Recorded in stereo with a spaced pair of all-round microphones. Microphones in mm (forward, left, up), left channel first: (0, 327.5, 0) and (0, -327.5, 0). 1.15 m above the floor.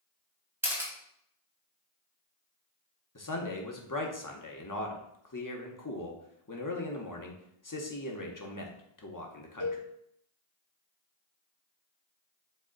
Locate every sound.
0.6 s a camera shutter: 5° right (ahead or behind), 1.3 m
3.1 s a man speaking: 30° left (ahead or behind), 0.8 m
9.6 s a cowbell: 30° left (ahead or behind), 1.6 m